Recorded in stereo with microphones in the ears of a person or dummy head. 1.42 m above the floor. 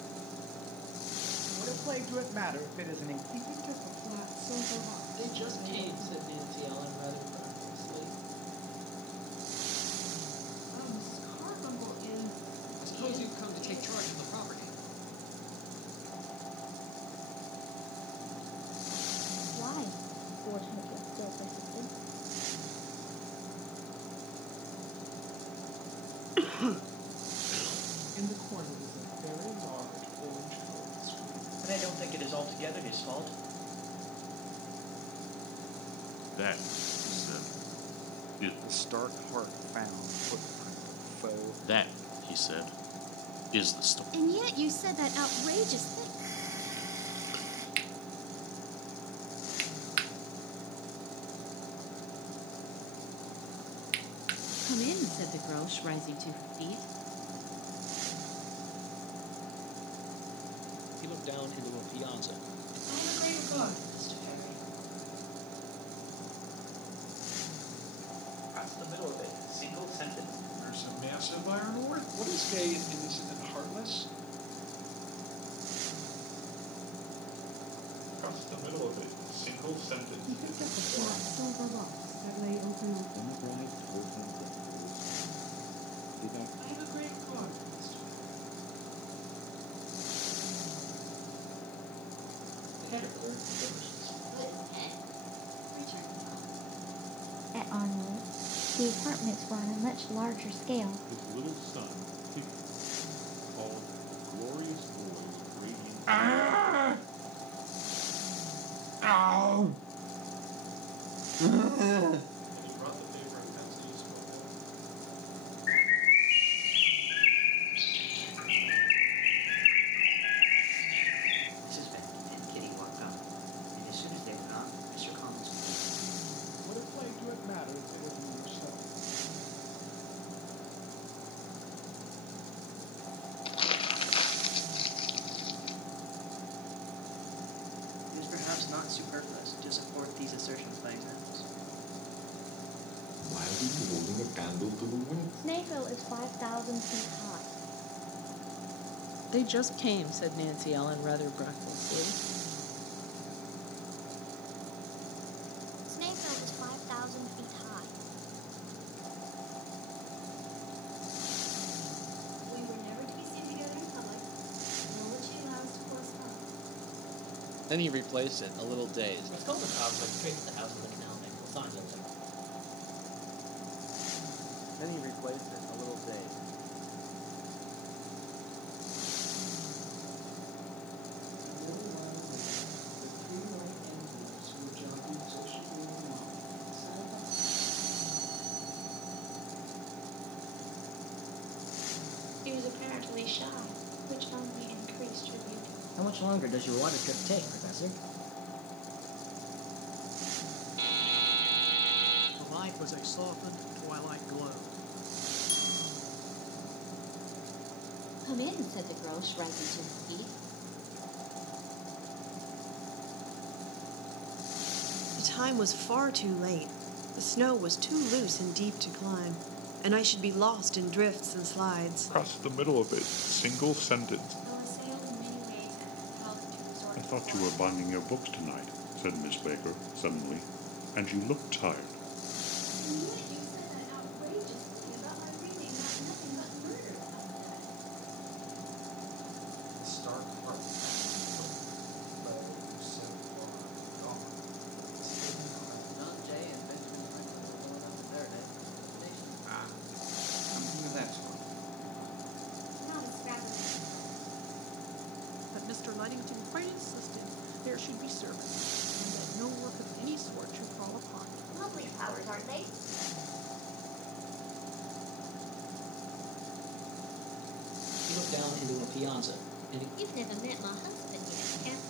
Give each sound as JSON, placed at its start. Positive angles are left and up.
{"t": 1.6, "sound": "a man speaking", "side_deg": -20, "distance_m": 3.0}
{"t": 3.3, "sound": "a woman speaking", "side_deg": -30, "distance_m": 5.5}
{"t": 5.2, "sound": "a woman speaking", "side_deg": -25, "distance_m": 5.0}
{"t": 10.7, "sound": "a woman speaking", "side_deg": 80, "distance_m": 2.0}
{"t": 12.8, "sound": "a man speaking", "side_deg": 70, "distance_m": 1.8}
{"t": 19.6, "sound": "a woman speaking", "side_deg": 30, "distance_m": 0.8}
{"t": 26.4, "sound": "a cough", "side_deg": -5, "distance_m": 0.7}
{"t": 28.1, "sound": "a woman speaking", "side_deg": -15, "distance_m": 1.9}
{"t": 31.6, "sound": "a man speaking", "side_deg": 10, "distance_m": 2.5}
{"t": 36.3, "sound": "a man speaking", "side_deg": 65, "distance_m": 0.8}
{"t": 38.6, "sound": "a man speaking", "side_deg": -50, "distance_m": 0.6}
{"t": 41.6, "sound": "a man speaking", "side_deg": 70, "distance_m": 0.8}
{"t": 44.1, "sound": "a woman speaking", "side_deg": -70, "distance_m": 0.8}
{"t": 46.2, "sound": "a running tap", "side_deg": -15, "distance_m": 1.1}
{"t": 47.8, "sound": "cutlery clinking", "side_deg": -50, "distance_m": 0.9}
{"t": 54.6, "sound": "a woman speaking", "side_deg": 60, "distance_m": 0.9}
{"t": 61.0, "sound": "a man speaking", "side_deg": 35, "distance_m": 0.6}
{"t": 62.9, "sound": "a woman speaking", "side_deg": -80, "distance_m": 7.5}
{"t": 68.5, "sound": "a man speaking", "side_deg": 15, "distance_m": 5.5}
{"t": 70.6, "sound": "a man speaking", "side_deg": 85, "distance_m": 3.0}
{"t": 72.2, "sound": "a man speaking", "side_deg": -5, "distance_m": 2.5}
{"t": 78.2, "sound": "a man speaking", "side_deg": -40, "distance_m": 5.0}
{"t": 80.3, "sound": "a woman speaking", "side_deg": -55, "distance_m": 1.5}
{"t": 83.1, "sound": "a man speaking", "side_deg": 40, "distance_m": 0.6}
{"t": 86.6, "sound": "a woman speaking", "side_deg": -85, "distance_m": 6.5}
{"t": 92.8, "sound": "a man speaking", "side_deg": -25, "distance_m": 2.0}
{"t": 94.3, "sound": "a woman speaking", "side_deg": -80, "distance_m": 3.0}
{"t": 97.5, "sound": "a woman speaking", "side_deg": -5, "distance_m": 0.8}
{"t": 101.1, "sound": "a man speaking", "side_deg": -25, "distance_m": 1.2}
{"t": 106.1, "sound": "a shout", "side_deg": -60, "distance_m": 0.8}
{"t": 112.5, "sound": "a man speaking", "side_deg": -75, "distance_m": 4.5}
{"t": 115.7, "sound": "a bird", "side_deg": 70, "distance_m": 0.6}
{"t": 121.6, "sound": "a man speaking", "side_deg": -85, "distance_m": 4.5}
{"t": 126.6, "sound": "a man speaking", "side_deg": 35, "distance_m": 1.2}
{"t": 133.4, "sound": "crumpling", "side_deg": 25, "distance_m": 0.9}
{"t": 138.1, "sound": "a man speaking", "side_deg": -60, "distance_m": 3.0}
{"t": 143.2, "sound": "a man speaking", "side_deg": 0, "distance_m": 4.5}
{"t": 145.3, "sound": "a woman speaking", "side_deg": 10, "distance_m": 1.2}
{"t": 149.3, "sound": "a woman speaking", "side_deg": 60, "distance_m": 0.6}
{"t": 155.9, "sound": "a woman speaking", "side_deg": -75, "distance_m": 0.9}
{"t": 162.5, "sound": "a woman speaking", "side_deg": -70, "distance_m": 5.5}
{"t": 167.7, "sound": "a man speaking", "side_deg": -20, "distance_m": 0.7}
{"t": 169.3, "sound": "a man speaking", "side_deg": -40, "distance_m": 5.0}
{"t": 174.8, "sound": "a man speaking", "side_deg": 20, "distance_m": 0.6}
{"t": 181.4, "sound": "a woman speaking", "side_deg": -40, "distance_m": 3.0}
{"t": 187.3, "sound": "a bell", "side_deg": -65, "distance_m": 6.0}
{"t": 192.4, "sound": "a woman speaking", "side_deg": -50, "distance_m": 4.5}
{"t": 196.0, "sound": "a man speaking", "side_deg": 65, "distance_m": 1.1}
{"t": 200.8, "sound": "a buzzer", "side_deg": -20, "distance_m": 3.5}
{"t": 202.4, "sound": "a man speaking", "side_deg": 80, "distance_m": 1.0}
{"t": 205.5, "sound": "a bell", "side_deg": 20, "distance_m": 1.8}
{"t": 208.2, "sound": "a woman speaking", "side_deg": 20, "distance_m": 1.9}
{"t": 215.2, "sound": "a woman speaking", "side_deg": -85, "distance_m": 0.9}
{"t": 222.1, "sound": "a man speaking", "side_deg": 40, "distance_m": 0.6}
{"t": 224.4, "sound": "a woman speaking", "side_deg": -85, "distance_m": 3.5}
{"t": 227.0, "sound": "a man speaking", "side_deg": 45, "distance_m": 1.0}
{"t": 232.8, "sound": "a woman speaking", "side_deg": -60, "distance_m": 5.0}
{"t": 239.8, "sound": "a man speaking", "side_deg": -75, "distance_m": 7.0}
{"t": 246.0, "sound": "a man speaking", "side_deg": 65, "distance_m": 2.0}
{"t": 249.4, "sound": "a man speaking", "side_deg": -60, "distance_m": 3.0}
{"t": 252.8, "sound": "a woman speaking", "side_deg": 45, "distance_m": 3.5}
{"t": 255.5, "sound": "a woman speaking", "side_deg": -75, "distance_m": 0.7}
{"t": 261.5, "sound": "a woman speaking", "side_deg": 10, "distance_m": 5.5}
{"t": 268.1, "sound": "a man speaking", "side_deg": -35, "distance_m": 2.5}
{"t": 270.0, "sound": "a woman speaking", "side_deg": 40, "distance_m": 1.7}